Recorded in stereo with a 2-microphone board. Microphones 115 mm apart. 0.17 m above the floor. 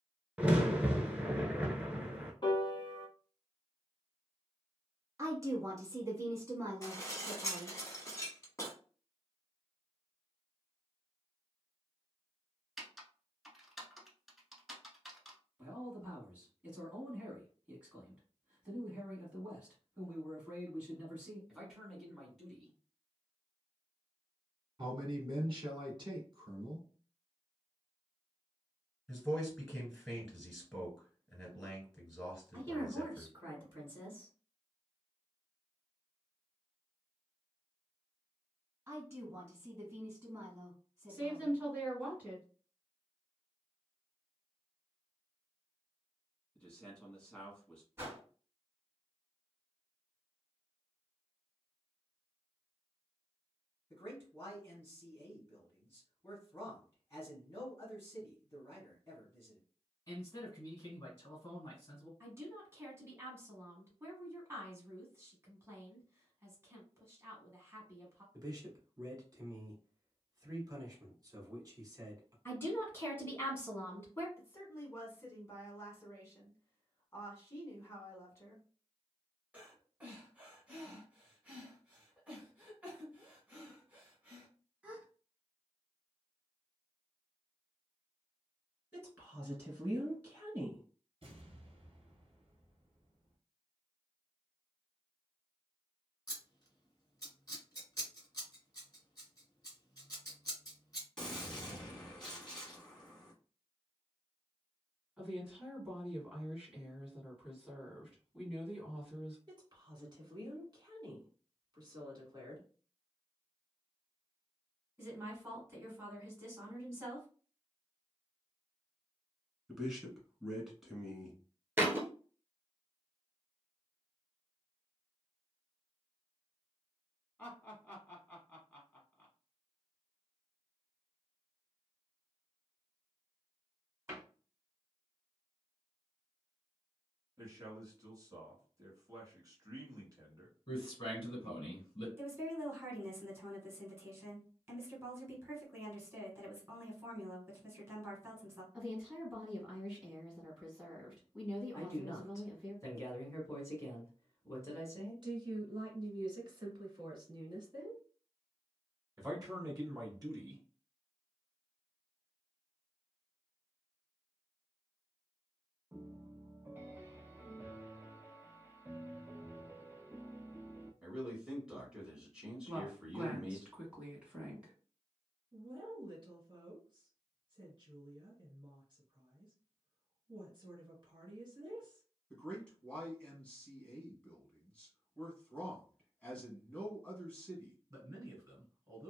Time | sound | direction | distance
0.4 | a crack | 10° right (ahead or behind) | 0.6 m
2.4 | a piano | 45° left (ahead or behind) | 0.6 m
5.2 | a woman speaking | 30° right (ahead or behind) | 1.1 m
6.8 | dishes clattering | 30° left (ahead or behind) | 0.8 m
12.8 | typing on a keyboard | centre (ahead or behind) | 0.8 m
15.6 | a man speaking | 10° right (ahead or behind) | 1.1 m
21.5 | a man speaking | centre (ahead or behind) | 1.3 m
24.8 | a man speaking | 40° right (ahead or behind) | 1.3 m
29.1 | a man speaking | 15° left (ahead or behind) | 1.5 m
32.5 | a woman speaking | 30° right (ahead or behind) | 1.8 m
38.9 | a woman speaking | 25° right (ahead or behind) | 1.9 m
41.1 | a woman speaking | 15° right (ahead or behind) | 1.5 m
46.5 | a man speaking | 10° left (ahead or behind) | 1.4 m
48.0 | a whoosh | 20° right (ahead or behind) | 1.7 m
53.9 | a man speaking | 25° left (ahead or behind) | 1.4 m
60.1 | a man speaking | 30° left (ahead or behind) | 1.5 m
62.2 | a woman speaking | 25° right (ahead or behind) | 1.2 m
68.3 | a man speaking | 30° right (ahead or behind) | 1.3 m
72.5 | a woman speaking | 20° left (ahead or behind) | 1.4 m
74.4 | a woman speaking | 25° left (ahead or behind) | 1.1 m
79.5 | breathing | 15° right (ahead or behind) | 1.1 m
84.8 | a gasp | 10° right (ahead or behind) | 0.7 m
88.9 | a woman speaking | 20° right (ahead or behind) | 1.9 m
91.2 | an explosion | 55° right (ahead or behind) | 1.2 m
96.3 | scissors | 30° left (ahead or behind) | 1.6 m
101.2 | a gunshot | 5° left (ahead or behind) | 1.1 m
105.2 | a woman speaking | 10° right (ahead or behind) | 1.6 m
109.5 | a woman speaking | 40° right (ahead or behind) | 1.3 m
115.0 | a woman speaking | 20° right (ahead or behind) | 1.5 m
119.7 | a man speaking | centre (ahead or behind) | 1.2 m
121.8 | a thud | 20° right (ahead or behind) | 0.7 m
127.4 | laughter | 15° left (ahead or behind) | 1.3 m
134.1 | a cupboard door | 25° right (ahead or behind) | 1.4 m
137.4 | a man speaking | 35° right (ahead or behind) | 1.4 m
140.7 | a man speaking | 40° left (ahead or behind) | 1.3 m
142.2 | a woman speaking | 20° right (ahead or behind) | 1.3 m
148.7 | a woman speaking | 5° right (ahead or behind) | 1.2 m
151.7 | a man speaking | 25° left (ahead or behind) | 1.1 m
155.2 | a woman speaking | 45° right (ahead or behind) | 1.4 m
159.2 | a man speaking | 30° right (ahead or behind) | 1.3 m
165.9 | a piano | 20° right (ahead or behind) | 0.6 m
171.0 | a man speaking | 5° right (ahead or behind) | 1.5 m
172.7 | a woman speaking | 10° right (ahead or behind) | 1.6 m
175.5 | a woman speaking | 40° right (ahead or behind) | 1.8 m
182.3 | a man speaking | 10° left (ahead or behind) | 1.0 m
187.9 | a man speaking | 30° right (ahead or behind) | 1.6 m